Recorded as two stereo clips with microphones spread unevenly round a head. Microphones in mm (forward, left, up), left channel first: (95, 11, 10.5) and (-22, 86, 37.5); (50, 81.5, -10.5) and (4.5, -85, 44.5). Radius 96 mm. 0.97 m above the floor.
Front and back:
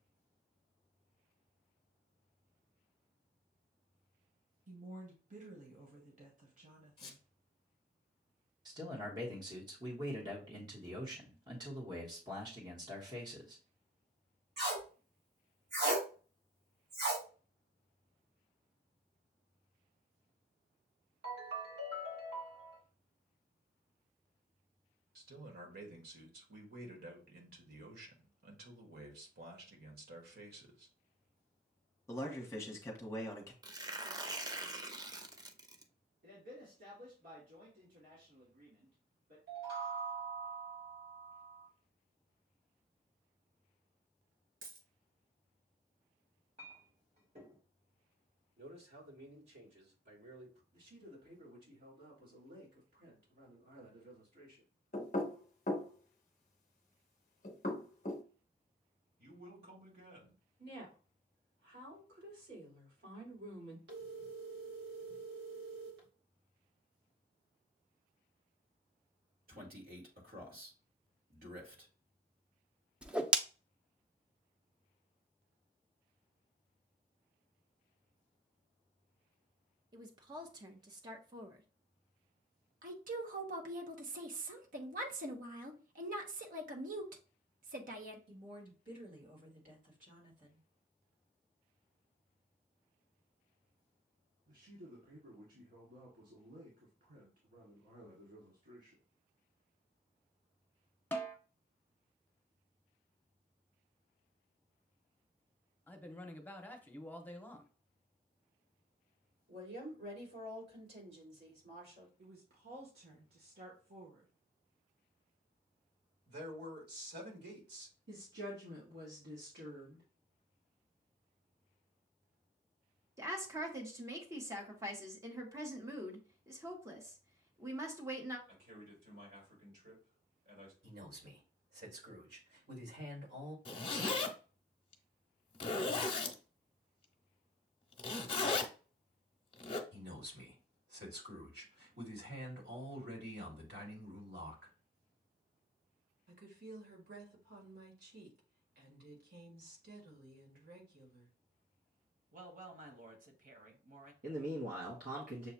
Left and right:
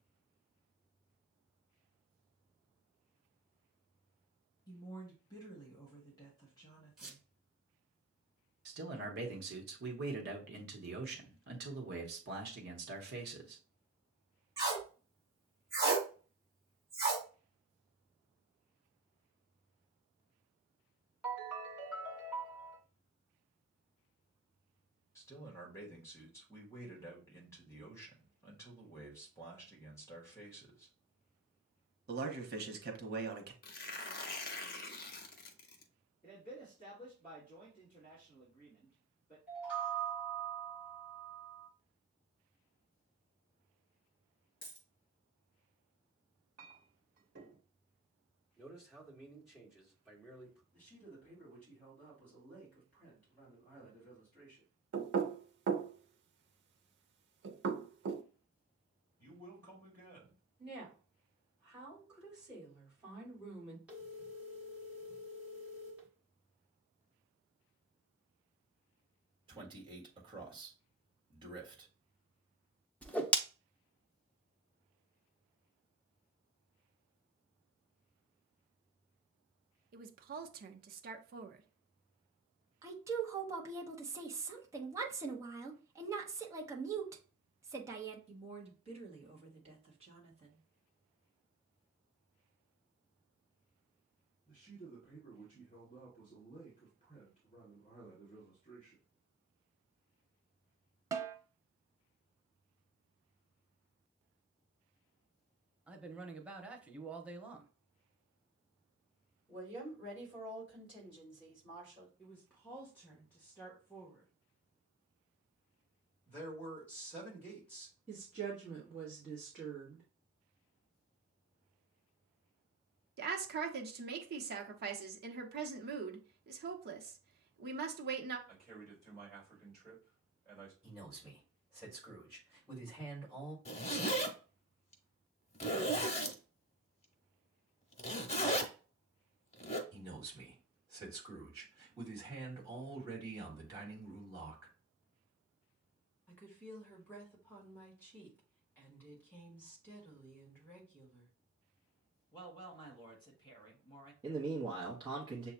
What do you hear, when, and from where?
4.7 s a woman speaking: 125° left, 1.3 m
7.0 s a squeak: 80° right, 0.9 m
8.7 s a man speaking: 145° right, 1.2 m
14.6 s tape being pulled: 175° right, 2.5 m
21.2 s a ringtone: 170° left, 1.3 m
25.1 s a man speaking: 145° left, 1.5 m
32.1 s a man speaking: 80° right, 1.1 m
33.6 s tearing paper: 80° left, 0.7 m
36.2 s a man speaking: 145° left, 3 m
39.5 s a chime: 165° left, 1.5 m
44.6 s a dropped coin: 145° left, 2.5 m
46.6 s a clink: 155° right, 1.3 m
48.6 s a man speaking: 165° left, 2.5 m
50.7 s a man speaking: 155° left, 3 m
54.9 s knocking: 80° right, 0.6 m
59.2 s a man speaking: 150° left, 2.5 m
60.6 s a woman speaking: 165° left, 3.5 m
63.9 s a phone ringing: 170° left, 1.7 m
69.5 s a man speaking: 175° right, 1.7 m
73.0 s a whoosh: 50° left, 0.7 m
79.9 s a woman speaking: 145° right, 0.7 m
82.8 s a woman speaking: 170° left, 0.9 m
88.3 s a woman speaking: 170° right, 1.8 m
94.5 s a man speaking: 135° left, 1.9 m
101.1 s a snare drum: 15° right, 0.9 m
105.9 s a man speaking: 5° left, 0.9 m
109.5 s a woman speaking: 170° left, 3 m
112.2 s a woman speaking: 145° left, 1.5 m
116.3 s a man speaking: 155° left, 2 m
118.1 s a woman speaking: 165° left, 1.4 m
123.2 s a woman speaking: 135° right, 1.0 m
128.5 s a man speaking: 160° left, 3.5 m
130.8 s a man speaking: 165° left, 3.5 m
133.7 s a zipper: 15° left, 0.8 m
139.9 s a man speaking: straight behind, 2 m
146.3 s a woman speaking: 150° left, 1.8 m
152.3 s a woman speaking: 125° left, 1.3 m
154.2 s a man speaking: straight behind, 1.0 m